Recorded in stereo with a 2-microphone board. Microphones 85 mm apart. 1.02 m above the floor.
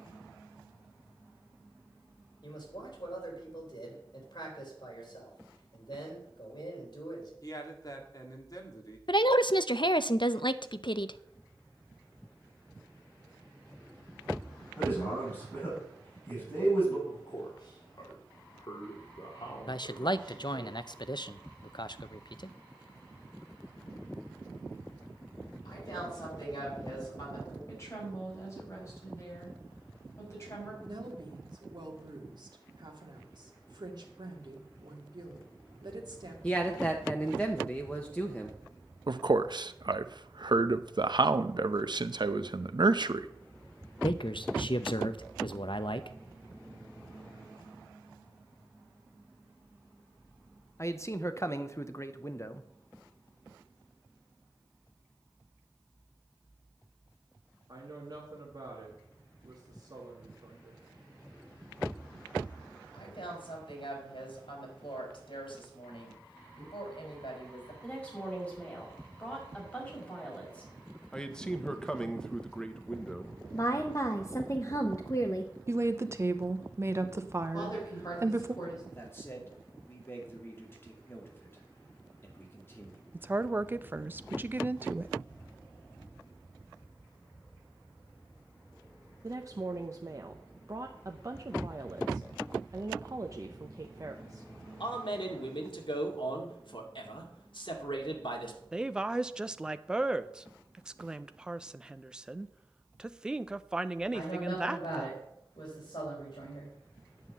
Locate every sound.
2.4 s a man speaking: 55° left (ahead or behind), 4 m
7.4 s a man speaking: 45° left (ahead or behind), 2 m
9.1 s a woman speaking: 65° left (ahead or behind), 0.5 m
14.8 s a man speaking: 25° left (ahead or behind), 7.5 m
17.1 s a man speaking: 55° left (ahead or behind), 2.5 m
19.7 s a man speaking: 60° left (ahead or behind), 0.6 m
25.6 s a woman speaking: 45° left (ahead or behind), 7 m
27.7 s a woman speaking: 35° left (ahead or behind), 5 m
30.8 s a woman speaking: 55° right (ahead or behind), 2.5 m
36.4 s a man speaking: 15° left (ahead or behind), 0.9 m
39.1 s a man speaking: 60° right (ahead or behind), 0.6 m
44.0 s a man speaking: 70° left (ahead or behind), 0.6 m
50.8 s a man speaking: 35° left (ahead or behind), 0.8 m
57.7 s a woman speaking: 50° right (ahead or behind), 2 m
62.9 s a woman speaking: 75° left (ahead or behind), 4 m
67.8 s a woman speaking: 15° left (ahead or behind), 5.5 m
71.1 s a man speaking: 10° left (ahead or behind), 1.1 m
73.5 s a woman speaking: 35° left (ahead or behind), 0.8 m
75.7 s a woman speaking: 30° right (ahead or behind), 0.9 m
77.5 s a woman speaking: 45° left (ahead or behind), 3.5 m
78.9 s a man speaking: 25° left (ahead or behind), 2.5 m
83.1 s a woman speaking: 25° right (ahead or behind), 0.5 m
89.2 s a woman speaking: 40° right (ahead or behind), 0.7 m
94.8 s a man speaking: 70° left (ahead or behind), 2 m
98.7 s a woman speaking: 10° right (ahead or behind), 0.5 m
104.1 s a woman speaking: 60° left (ahead or behind), 4 m